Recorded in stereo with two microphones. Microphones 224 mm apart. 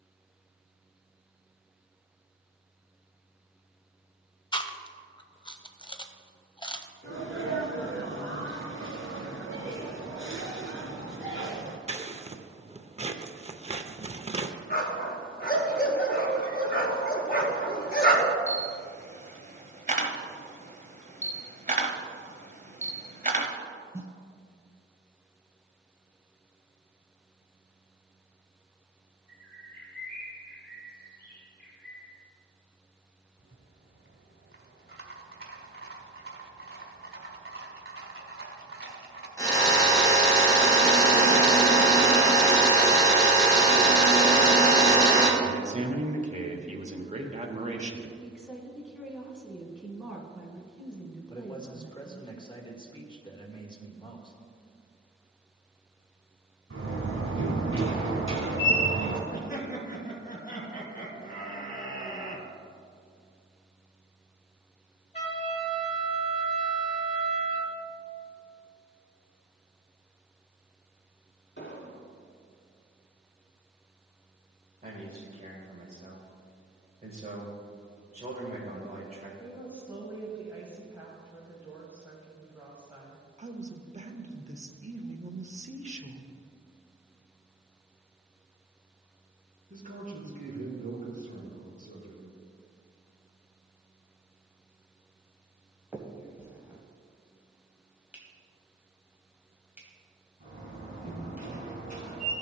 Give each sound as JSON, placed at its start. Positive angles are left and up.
{"t": 4.5, "sound": "chewing", "side_deg": 20, "distance_m": 0.6}
{"t": 7.0, "sound": "a sneeze", "side_deg": -75, "distance_m": 3.5}
{"t": 11.9, "sound": "scissors", "side_deg": -30, "distance_m": 0.6}
{"t": 14.7, "sound": "a dog barking", "side_deg": 45, "distance_m": 1.4}
{"t": 18.5, "sound": "a camera shutter", "side_deg": -40, "distance_m": 1.1}
{"t": 23.9, "sound": "a snare drum", "side_deg": -10, "distance_m": 0.8}
{"t": 29.3, "sound": "a bird", "side_deg": 45, "distance_m": 1.3}
{"t": 33.4, "sound": "a rattle", "side_deg": -70, "distance_m": 1.6}
{"t": 39.4, "sound": "a drill", "side_deg": 15, "distance_m": 1.9}
{"t": 45.4, "sound": "a man speaking", "side_deg": -35, "distance_m": 1.1}
{"t": 48.2, "sound": "a woman speaking", "side_deg": 0, "distance_m": 1.6}
{"t": 51.3, "sound": "a man speaking", "side_deg": 20, "distance_m": 1.2}
{"t": 56.7, "sound": "a door slam", "side_deg": -75, "distance_m": 3.0}
{"t": 59.3, "sound": "laughter", "side_deg": 35, "distance_m": 2.5}
{"t": 65.1, "sound": "a trumpet", "side_deg": 30, "distance_m": 2.5}
{"t": 71.6, "sound": "an explosion", "side_deg": 55, "distance_m": 1.3}
{"t": 74.8, "sound": "a man speaking", "side_deg": -40, "distance_m": 1.6}
{"t": 79.4, "sound": "a woman speaking", "side_deg": -10, "distance_m": 2.5}
{"t": 83.4, "sound": "a man speaking", "side_deg": -35, "distance_m": 0.8}
{"t": 89.7, "sound": "a man speaking", "side_deg": -40, "distance_m": 3.5}
{"t": 95.9, "sound": "a finger snap", "side_deg": -10, "distance_m": 1.7}
{"t": 100.4, "sound": "a door slam", "side_deg": -35, "distance_m": 3.5}